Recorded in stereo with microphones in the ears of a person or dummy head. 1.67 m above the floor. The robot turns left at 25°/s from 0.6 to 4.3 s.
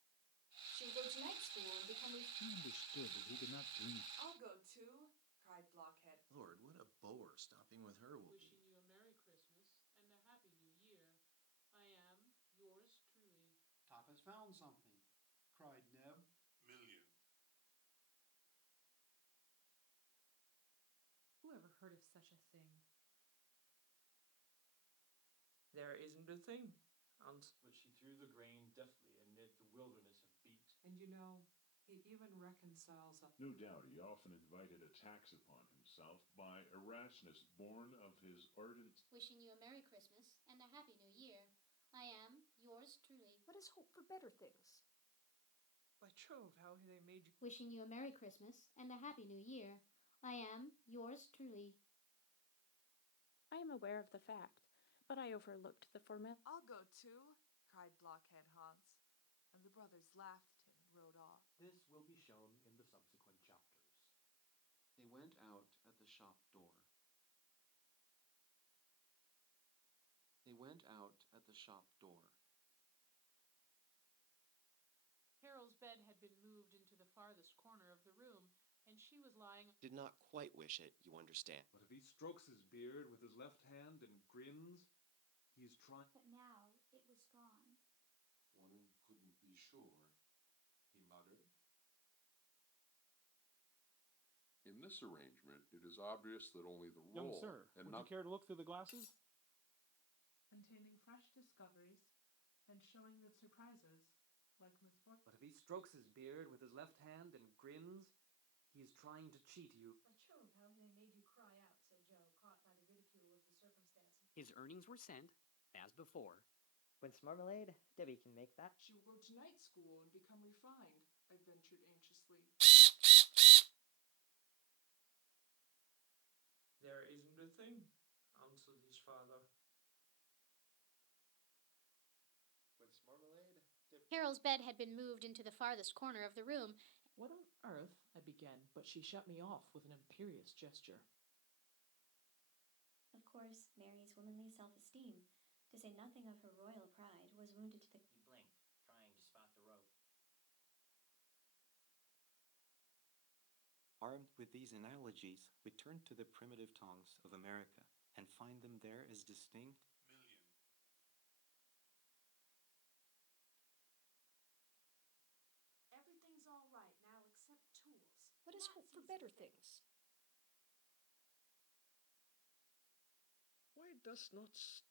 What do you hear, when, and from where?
0.7 s a woman speaking: 40° right, 6 m; by 2.3 s 80° right, 6 m
2.4 s a man speaking: 80° left, 0.5 m; by 4.1 s 40° left, 0.5 m
4.2 s a woman speaking: 45° right (ahead or behind), 5.5 m; by 6.2 s 40° right (ahead or behind), 5.5 m
6.3 s a man speaking: 85° right, 1.2 m
8.3 s a woman speaking: centre (ahead or behind), 7 m
13.9 s a man speaking: 15° right (ahead or behind), 5 m
16.6 s a man speaking: 45° right (ahead or behind), 4.5 m
21.4 s a woman speaking: 60° right (ahead or behind), 1.4 m
25.7 s a woman speaking: 65° right (ahead or behind), 2 m
27.6 s a man speaking: 10° right (ahead or behind), 7 m
30.8 s a woman speaking: 55° right (ahead or behind), 4 m
33.4 s a man speaking: 30° left (ahead or behind), 1.9 m
39.1 s a woman speaking: 25° right (ahead or behind), 4 m
43.5 s a woman speaking: 25° left (ahead or behind), 1.2 m
46.0 s a woman speaking: 55° right (ahead or behind), 1.5 m
47.4 s a woman speaking: 45° left (ahead or behind), 1.2 m
53.5 s a woman speaking: 45° left (ahead or behind), 0.5 m
56.5 s a woman speaking: 75° left (ahead or behind), 1.2 m
61.6 s a man speaking: 25° left (ahead or behind), 2 m
65.0 s a man speaking: 10° left (ahead or behind), 2 m
70.5 s a man speaking: 20° right (ahead or behind), 1.3 m
75.4 s a woman speaking: 5° right (ahead or behind), 1.9 m
79.8 s a man speaking: 50° right (ahead or behind), 0.9 m
81.7 s a man speaking: 65° left (ahead or behind), 1.3 m
86.1 s a woman speaking: 15° right (ahead or behind), 2.5 m
88.5 s a man speaking: 45° right (ahead or behind), 5 m
94.7 s a man speaking: 5° left (ahead or behind), 2.0 m
97.1 s a man speaking: 15° right (ahead or behind), 0.7 m
98.9 s cutlery clinking: 45° left (ahead or behind), 1.5 m
100.5 s a woman speaking: 70° left (ahead or behind), 2.5 m
105.3 s a man speaking: 55° right (ahead or behind), 1.4 m
110.0 s a woman speaking: 70° right (ahead or behind), 5.5 m
114.4 s a man speaking: 50° left (ahead or behind), 0.6 m
117.0 s a man speaking: 50° left (ahead or behind), 0.6 m
118.8 s a woman speaking: 70° left (ahead or behind), 3 m
122.6 s a drill: 40° right (ahead or behind), 0.7 m
126.8 s a woman speaking: 70° right (ahead or behind), 5.5 m
132.8 s a man speaking: 30° right (ahead or behind), 4 m
134.1 s a woman speaking: 45° right (ahead or behind), 0.6 m
137.2 s a woman speaking: 70° right (ahead or behind), 1.3 m
143.1 s a woman speaking: 25° right (ahead or behind), 3 m
148.1 s a man speaking: 5° right (ahead or behind), 6 m
154.0 s a man speaking: 30° right (ahead or behind), 0.8 m
160.0 s a man speaking: 45° right (ahead or behind), 8 m
165.9 s a woman speaking: 70° right (ahead or behind), 5 m
168.5 s a woman speaking: 40° right (ahead or behind), 1.1 m
173.8 s a woman speaking: 35° left (ahead or behind), 0.9 m